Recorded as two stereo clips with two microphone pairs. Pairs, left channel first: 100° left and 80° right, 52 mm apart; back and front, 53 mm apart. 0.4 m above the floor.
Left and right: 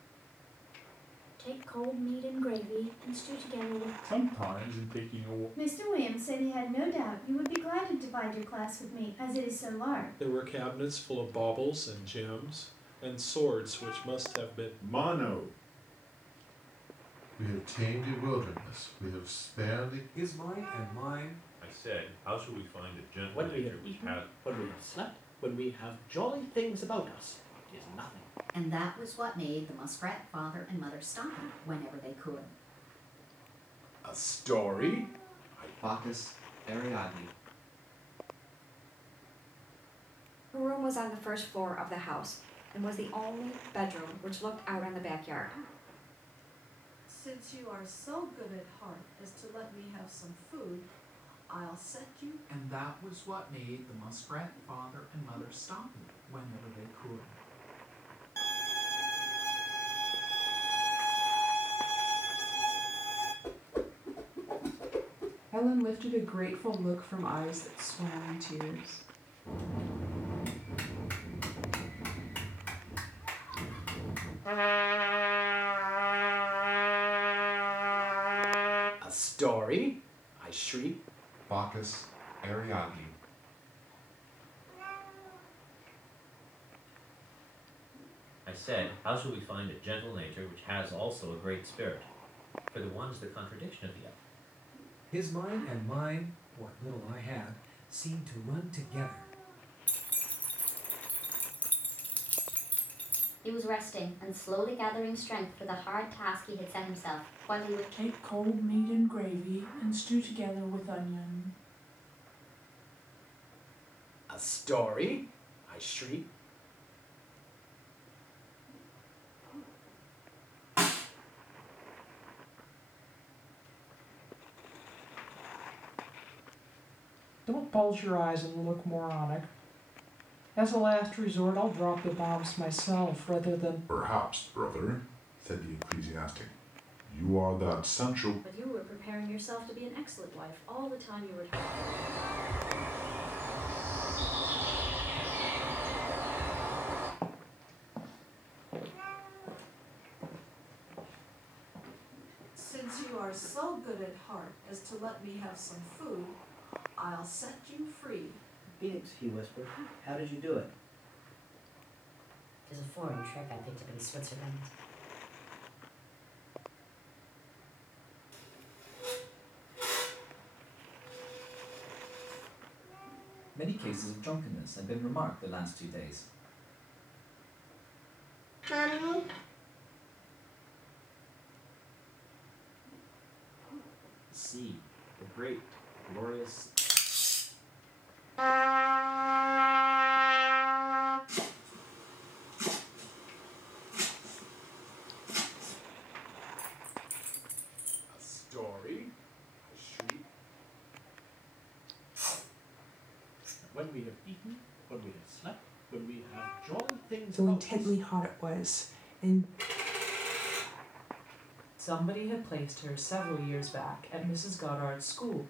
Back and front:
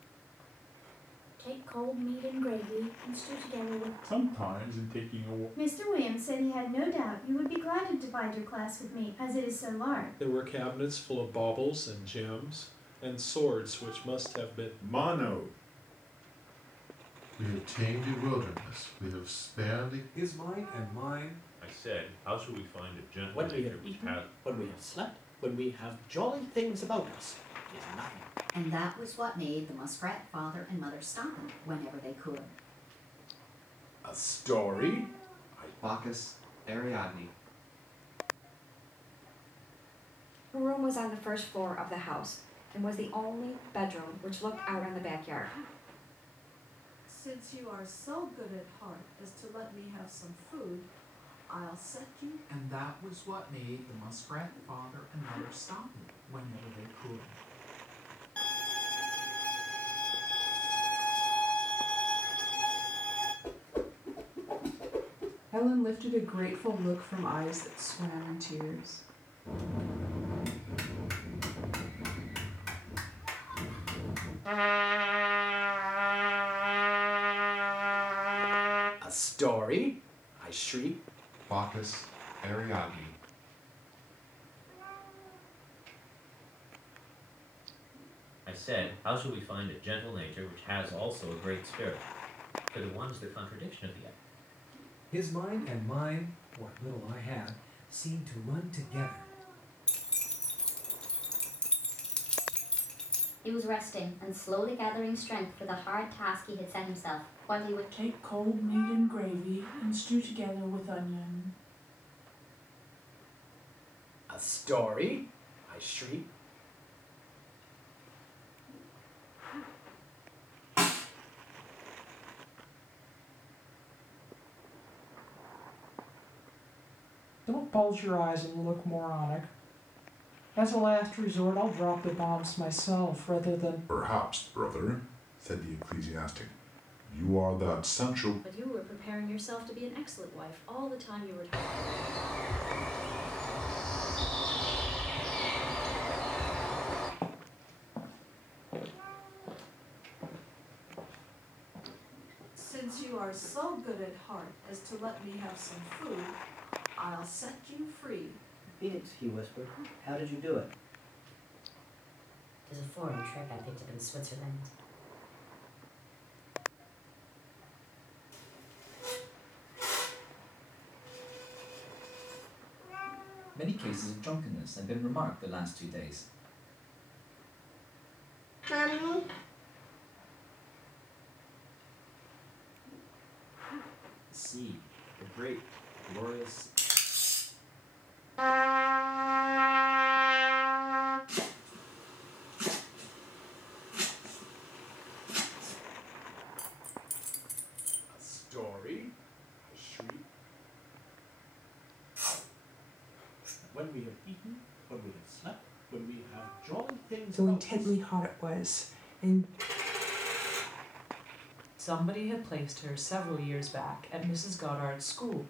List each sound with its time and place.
1.4 s a woman speaking: 30° left, 1.4 m
4.0 s a man speaking: 55° right, 2.5 m
5.6 s a woman speaking: 145° left, 1.6 m
10.2 s a man speaking: 145° right, 0.8 m
14.8 s a man speaking: 105° left, 1.3 m
17.4 s a man speaking: 50° right, 2.5 m
20.1 s a man speaking: 145° left, 1.7 m
21.6 s a man speaking: 60° right, 1.6 m
23.2 s a man speaking: 95° left, 1.0 m
28.5 s a woman speaking: 25° right, 2.5 m
34.0 s a man speaking: 170° left, 1.4 m
35.8 s a man speaking: 45° right, 2.5 m
40.5 s a woman speaking: 165° right, 1.3 m
47.1 s a woman speaking: 25° right, 2.5 m
52.5 s a woman speaking: 25° right, 3 m
58.4 s a violin: 115° left, 0.6 m
63.4 s a whoosh: 130° left, 1.3 m
65.5 s a woman speaking: 25° right, 3 m
69.5 s a bell: 105° left, 1.6 m
74.5 s a trumpet: 85° left, 0.6 m
79.0 s a man speaking: 110° right, 0.8 m
81.5 s a man speaking: 50° right, 1.7 m
88.5 s a man speaking: 40° right, 1.7 m
95.1 s a man speaking: 135° right, 1.3 m
99.9 s keys jangling: 130° left, 0.6 m
103.4 s a woman speaking: 150° left, 1.7 m
107.9 s a woman speaking: 45° right, 2 m
114.3 s a man speaking: 35° left, 1.0 m
120.8 s a snare drum: 35° right, 3 m
127.5 s a woman speaking: 170° left, 1.4 m
133.9 s a man speaking: 80° right, 1.2 m
138.4 s a woman speaking: 80° right, 1.1 m
141.5 s a bird: 105° right, 0.9 m
147.2 s footsteps: 170° left, 1.0 m; by 153.6 s 40° right, 2.5 m
152.6 s a woman speaking: 50° right, 3 m
158.8 s a man speaking: 35° right, 2.5 m
162.7 s a woman speaking: 50° right, 2 m
168.3 s a squeak: 155° left, 1.5 m
173.6 s a man speaking: 100° left, 1.2 m
178.6 s a child speaking: 155° right, 0.6 m
184.3 s a man speaking: 15° right, 2.5 m
186.8 s tape being pulled: 15° left, 0.9 m
188.4 s a trumpet: 45° right, 0.5 m
191.3 s chopping: 65° right, 2.5 m
196.6 s keys jangling: 90° right, 0.7 m
198.1 s a man speaking: 60° right, 1.8 m
202.2 s a whoosh: 45° right, 0.7 m
203.6 s a man speaking: 15° right, 2.5 m
207.3 s a woman speaking: 45° right, 0.8 m
209.6 s a dropped coin: 25° right, 1.9 m
211.8 s a woman speaking: 85° left, 1.3 m